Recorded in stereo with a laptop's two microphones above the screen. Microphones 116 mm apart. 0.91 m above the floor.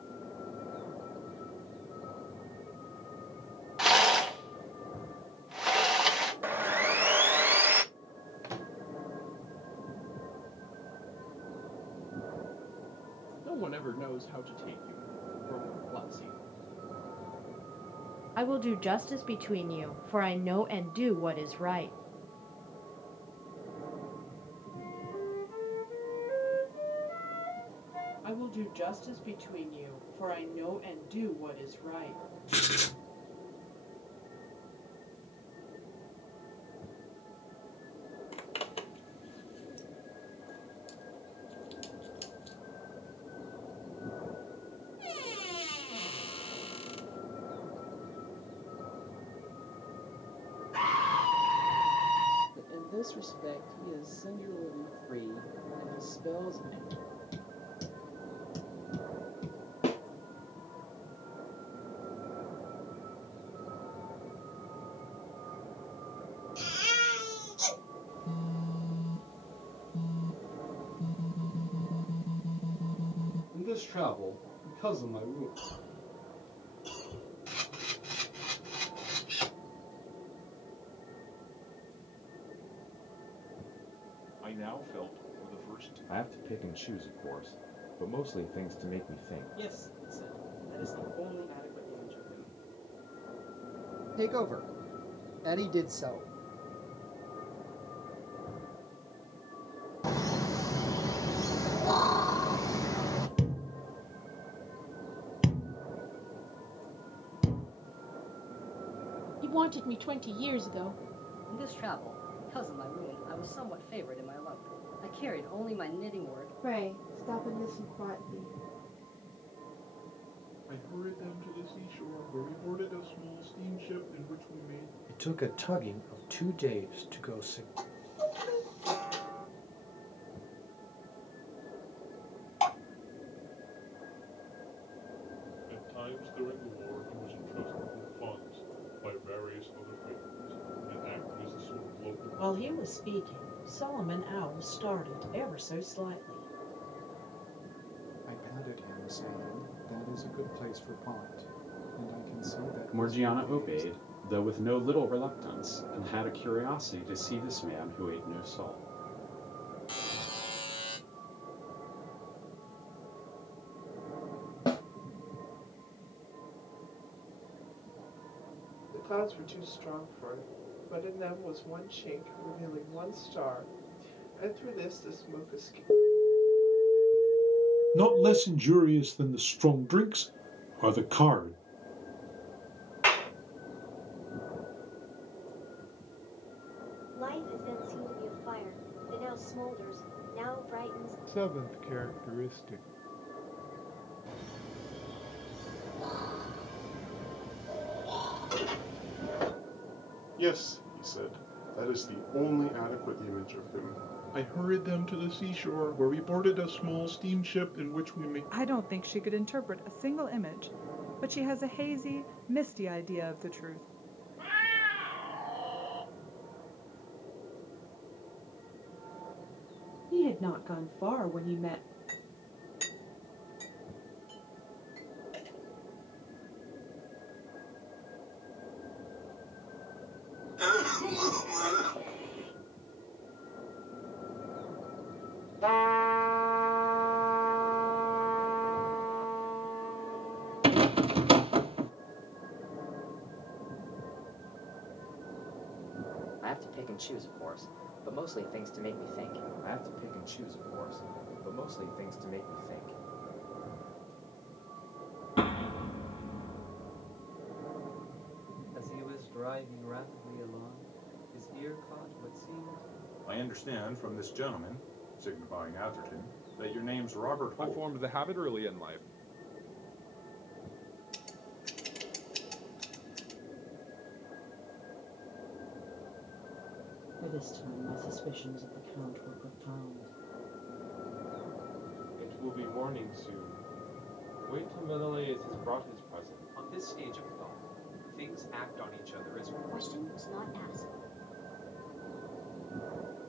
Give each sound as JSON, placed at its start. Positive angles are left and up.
{"t": 3.8, "sound": "a rattle", "side_deg": -5, "distance_m": 1.0}
{"t": 6.4, "sound": "sawing", "side_deg": -15, "distance_m": 0.6}
{"t": 8.4, "sound": "a microwave", "side_deg": -25, "distance_m": 0.7}
{"t": 13.4, "sound": "a woman speaking", "side_deg": 40, "distance_m": 0.9}
{"t": 18.4, "sound": "a woman speaking", "side_deg": -15, "distance_m": 0.6}
{"t": 24.7, "sound": "a flute", "side_deg": 25, "distance_m": 2.0}
{"t": 28.2, "sound": "a woman speaking", "side_deg": 60, "distance_m": 1.7}
{"t": 32.5, "sound": "writing", "side_deg": 65, "distance_m": 1.3}
{"t": 38.3, "sound": "a zipper", "side_deg": 55, "distance_m": 0.8}
{"t": 45.0, "sound": "a squeak", "side_deg": 55, "distance_m": 0.6}
{"t": 50.7, "sound": "a scream", "side_deg": 15, "distance_m": 3.0}
{"t": 52.5, "sound": "a woman speaking", "side_deg": 35, "distance_m": 1.7}
{"t": 56.9, "sound": "tapping", "side_deg": 35, "distance_m": 1.9}
{"t": 59.8, "sound": "a snare drum", "side_deg": 70, "distance_m": 1.2}
{"t": 66.5, "sound": "a baby crying", "side_deg": 35, "distance_m": 3.0}
{"t": 68.1, "sound": "a phone buzzing", "side_deg": 65, "distance_m": 1.8}
{"t": 73.5, "sound": "a man speaking", "side_deg": 30, "distance_m": 1.9}
{"t": 75.6, "sound": "a cough", "side_deg": 70, "distance_m": 2.5}
{"t": 77.5, "sound": "a camera shutter", "side_deg": 15, "distance_m": 2.5}
{"t": 84.4, "sound": "a man speaking", "side_deg": 0, "distance_m": 1.2}
{"t": 86.1, "sound": "a man speaking", "side_deg": 60, "distance_m": 0.7}
{"t": 89.6, "sound": "a man speaking", "side_deg": 55, "distance_m": 1.4}
{"t": 94.2, "sound": "a woman speaking", "side_deg": -35, "distance_m": 0.6}
{"t": 100.0, "sound": "laughter", "side_deg": 30, "distance_m": 0.7}
{"t": 103.4, "sound": "a thud", "side_deg": -5, "distance_m": 1.6}
{"t": 109.4, "sound": "a woman speaking", "side_deg": -45, "distance_m": 0.6}
{"t": 111.5, "sound": "a man speaking", "side_deg": 15, "distance_m": 1.4}
{"t": 116.6, "sound": "a woman speaking", "side_deg": 15, "distance_m": 1.0}
{"t": 120.7, "sound": "a man speaking", "side_deg": 20, "distance_m": 1.4}
{"t": 125.1, "sound": "a man speaking", "side_deg": 15, "distance_m": 0.8}
{"t": 127.8, "sound": "a chime", "side_deg": 55, "distance_m": 3.5}
{"t": 132.6, "sound": "dripping", "side_deg": 80, "distance_m": 2.5}
{"t": 135.7, "sound": "a man speaking", "side_deg": 65, "distance_m": 3.5}
{"t": 142.4, "sound": "a woman speaking", "side_deg": 75, "distance_m": 3.0}
{"t": 148.3, "sound": "a man speaking", "side_deg": 30, "distance_m": 0.9}
{"t": 152.9, "sound": "a man speaking", "side_deg": -30, "distance_m": 0.9}
{"t": 159.9, "sound": "a buzzer", "side_deg": 45, "distance_m": 1.1}
{"t": 164.7, "sound": "a snare drum", "side_deg": 40, "distance_m": 0.8}
{"t": 168.9, "sound": "a woman speaking", "side_deg": 45, "distance_m": 3.0}
{"t": 175.9, "sound": "an alarm", "side_deg": 30, "distance_m": 0.8}
{"t": 177.9, "sound": "a man speaking", "side_deg": -70, "distance_m": 1.0}
{"t": 183.0, "sound": "a clap", "side_deg": 15, "distance_m": 1.9}
{"t": 187.2, "sound": "a woman speaking", "side_deg": 65, "distance_m": 3.5}
{"t": 191.3, "sound": "a man speaking", "side_deg": 15, "distance_m": 0.6}
{"t": 194.3, "sound": "laughter", "side_deg": 0, "distance_m": 2.0}
{"t": 198.5, "sound": "dishes clattering", "side_deg": 35, "distance_m": 3.0}
{"t": 200.4, "sound": "a man speaking", "side_deg": 45, "distance_m": 2.0}
{"t": 204.3, "sound": "a man speaking", "side_deg": 0, "distance_m": 1.1}
{"t": 208.5, "sound": "a woman speaking", "side_deg": -20, "distance_m": 0.6}
{"t": 214.4, "sound": "a cat meowing", "side_deg": -20, "distance_m": 1.3}
{"t": 220.1, "sound": "a woman speaking", "side_deg": 25, "distance_m": 1.5}
{"t": 222.1, "sound": "a clink", "side_deg": 60, "distance_m": 2.5}
{"t": 225.3, "sound": "a dropped coin", "side_deg": 65, "distance_m": 3.0}
{"t": 230.6, "sound": "a cough", "side_deg": -10, "distance_m": 1.8}
{"t": 235.6, "sound": "a trumpet", "side_deg": 70, "distance_m": 1.9}
{"t": 240.6, "sound": "a rattle", "side_deg": -55, "distance_m": 0.5}
{"t": 246.4, "sound": "a man speaking", "side_deg": 35, "distance_m": 1.8}
{"t": 249.6, "sound": "a man speaking", "side_deg": 30, "distance_m": 1.3}
{"t": 255.4, "sound": "an explosion", "side_deg": 50, "distance_m": 1.3}
{"t": 258.7, "sound": "a man speaking", "side_deg": 20, "distance_m": 1.9}
{"t": 263.3, "sound": "a man speaking", "side_deg": 25, "distance_m": 1.3}
{"t": 267.6, "sound": "a man speaking", "side_deg": -20, "distance_m": 0.5}
{"t": 271.1, "sound": "scissors", "side_deg": 5, "distance_m": 0.9}
{"t": 277.2, "sound": "a woman speaking", "side_deg": -40, "distance_m": 0.9}
{"t": 282.2, "sound": "a man speaking", "side_deg": -55, "distance_m": 1.2}
{"t": 286.6, "sound": "a man speaking", "side_deg": 35, "distance_m": 3.0}
{"t": 289.6, "sound": "a woman speaking", "side_deg": 35, "distance_m": 2.5}